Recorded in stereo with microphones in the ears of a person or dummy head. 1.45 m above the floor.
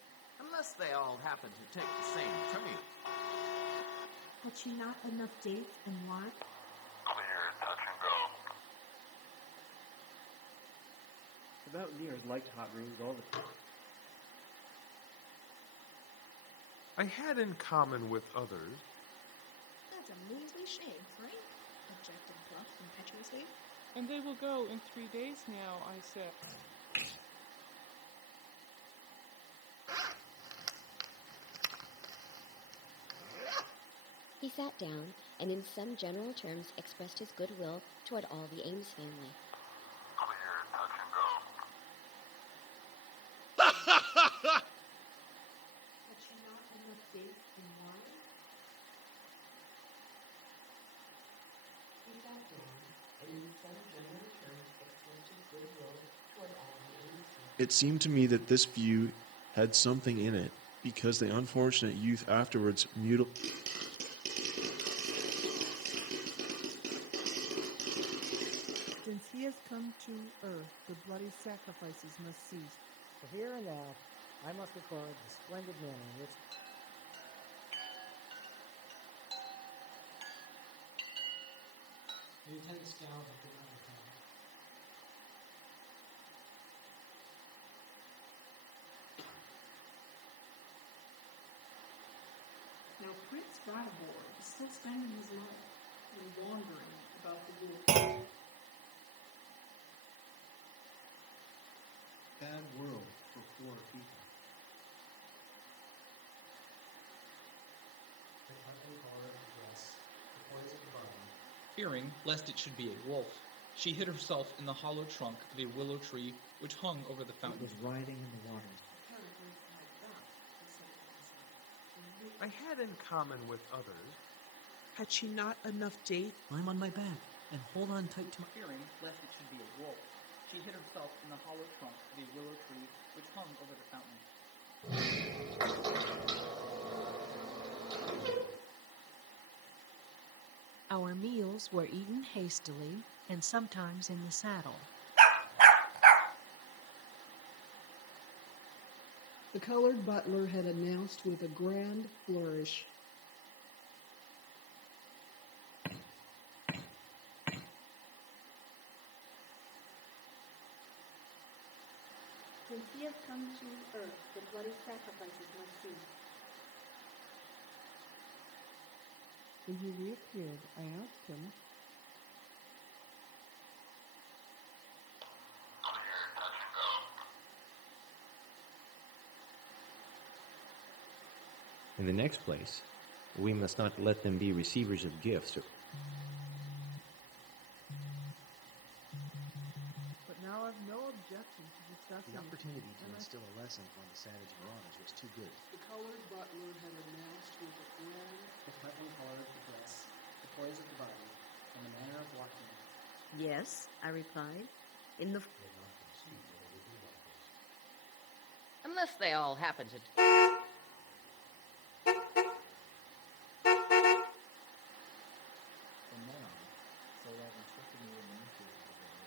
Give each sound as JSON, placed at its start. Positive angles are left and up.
{"t": 0.4, "sound": "a woman speaking", "side_deg": 60, "distance_m": 1.1}
{"t": 1.8, "sound": "a buzzer", "side_deg": 65, "distance_m": 1.0}
{"t": 4.4, "sound": "a woman speaking", "side_deg": 65, "distance_m": 1.5}
{"t": 6.4, "sound": "a man speaking", "side_deg": 15, "distance_m": 0.7}
{"t": 11.7, "sound": "a man speaking", "side_deg": -15, "distance_m": 2.0}
{"t": 13.3, "sound": "dishes clattering", "side_deg": 65, "distance_m": 2.5}
{"t": 17.0, "sound": "a man speaking", "side_deg": 60, "distance_m": 0.7}
{"t": 19.9, "sound": "a woman speaking", "side_deg": 65, "distance_m": 2.0}
{"t": 23.9, "sound": "a woman speaking", "side_deg": -40, "distance_m": 0.5}
{"t": 26.4, "sound": "a splash", "side_deg": -15, "distance_m": 3.5}
{"t": 29.9, "sound": "a zipper", "side_deg": -20, "distance_m": 1.6}
{"t": 34.4, "sound": "a woman speaking", "side_deg": 25, "distance_m": 0.5}
{"t": 39.5, "sound": "a man speaking", "side_deg": 65, "distance_m": 0.6}
{"t": 43.6, "sound": "laughter", "side_deg": -5, "distance_m": 0.6}
{"t": 46.0, "sound": "a woman speaking", "side_deg": 60, "distance_m": 4.0}
{"t": 52.0, "sound": "a woman speaking", "side_deg": -25, "distance_m": 9.0}
{"t": 57.6, "sound": "a man speaking", "side_deg": -50, "distance_m": 0.6}
{"t": 63.4, "sound": "a pop", "side_deg": -50, "distance_m": 8.5}
{"t": 69.0, "sound": "a woman speaking", "side_deg": -40, "distance_m": 0.5}
{"t": 73.2, "sound": "a man speaking", "side_deg": -15, "distance_m": 0.8}
{"t": 76.5, "sound": "a chime", "side_deg": -35, "distance_m": 4.5}
{"t": 82.5, "sound": "a man speaking", "side_deg": -35, "distance_m": 9.0}
{"t": 89.2, "sound": "a thud", "side_deg": 35, "distance_m": 8.5}
{"t": 93.0, "sound": "a woman speaking", "side_deg": 75, "distance_m": 2.5}
{"t": 97.9, "sound": "a clunk", "side_deg": -35, "distance_m": 0.7}
{"t": 102.4, "sound": "a man speaking", "side_deg": 40, "distance_m": 3.5}
{"t": 108.5, "sound": "a man speaking", "side_deg": -85, "distance_m": 7.5}
{"t": 111.8, "sound": "a man speaking", "side_deg": -35, "distance_m": 1.6}
{"t": 117.4, "sound": "a man speaking", "side_deg": 45, "distance_m": 1.7}
{"t": 118.9, "sound": "a woman speaking", "side_deg": -60, "distance_m": 4.5}
{"t": 122.4, "sound": "a man speaking", "side_deg": 65, "distance_m": 0.9}
{"t": 125.0, "sound": "a woman speaking", "side_deg": 55, "distance_m": 0.6}
{"t": 126.5, "sound": "a man speaking", "side_deg": -85, "distance_m": 0.9}
{"t": 128.6, "sound": "a man speaking", "side_deg": -15, "distance_m": 2.5}
{"t": 134.8, "sound": "a sliding door", "side_deg": -25, "distance_m": 6.0}
{"t": 140.9, "sound": "a woman speaking", "side_deg": -70, "distance_m": 0.5}
{"t": 145.2, "sound": "a dog barking", "side_deg": -45, "distance_m": 2.0}
{"t": 149.5, "sound": "a woman speaking", "side_deg": 55, "distance_m": 0.8}
{"t": 155.8, "sound": "hammering", "side_deg": -10, "distance_m": 3.5}
{"t": 162.7, "sound": "a woman speaking", "side_deg": 0, "distance_m": 4.0}
{"t": 169.7, "sound": "a woman speaking", "side_deg": -25, "distance_m": 0.9}
{"t": 175.2, "sound": "a man speaking", "side_deg": -30, "distance_m": 6.5}
{"t": 182.0, "sound": "a man speaking", "side_deg": -45, "distance_m": 0.6}
{"t": 185.7, "sound": "a phone buzzing", "side_deg": 65, "distance_m": 1.2}
{"t": 190.3, "sound": "a woman speaking", "side_deg": -75, "distance_m": 0.8}
{"t": 192.3, "sound": "a man speaking", "side_deg": -25, "distance_m": 1.7}
{"t": 195.7, "sound": "a woman speaking", "side_deg": -5, "distance_m": 3.5}
{"t": 198.7, "sound": "a man speaking", "side_deg": -60, "distance_m": 3.0}
{"t": 203.3, "sound": "a woman speaking", "side_deg": 50, "distance_m": 0.6}
{"t": 205.6, "sound": "a man speaking", "side_deg": -25, "distance_m": 5.5}
{"t": 208.8, "sound": "a woman speaking", "side_deg": 5, "distance_m": 0.9}
{"t": 210.2, "sound": "a car horn", "side_deg": 55, "distance_m": 2.5}
{"t": 216.1, "sound": "a man speaking", "side_deg": -35, "distance_m": 2.5}